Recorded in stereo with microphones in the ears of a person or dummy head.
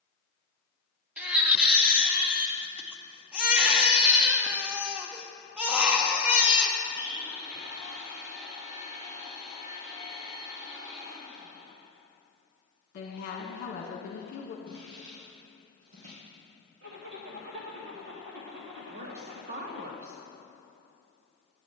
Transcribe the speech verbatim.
There had, however, been a few words. Where's Carlos?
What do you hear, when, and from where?
1.2 s a baby crying: 5° right (ahead or behind), 0.8 m
6.8 s a blender: 15° right (ahead or behind), 3 m
12.9 s a woman speaking: 45° left (ahead or behind), 1.4 m
14.7 s footsteps: 55° right (ahead or behind), 3.5 m
16.8 s a zipper: 55° right (ahead or behind), 1.2 m
18.9 s a woman speaking: 45° right (ahead or behind), 1.2 m